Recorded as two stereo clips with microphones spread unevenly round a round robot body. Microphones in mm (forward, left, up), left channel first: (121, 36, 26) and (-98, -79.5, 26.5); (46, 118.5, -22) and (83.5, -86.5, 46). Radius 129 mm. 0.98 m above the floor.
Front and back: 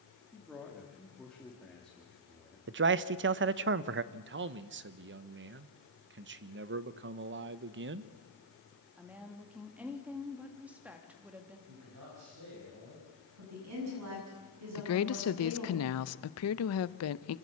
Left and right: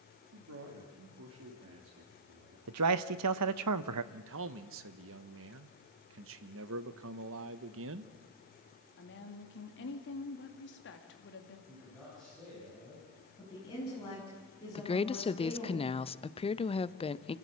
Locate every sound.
0.3 s a man speaking: 60° right, 2.5 m
2.7 s a man speaking: 110° right, 0.6 m
4.1 s a man speaking: 120° right, 0.8 m
9.0 s a woman speaking: 125° left, 2 m
11.7 s a man speaking: 175° right, 5.5 m
13.4 s a woman speaking: 175° left, 7 m
14.8 s a woman speaking: 50° left, 0.7 m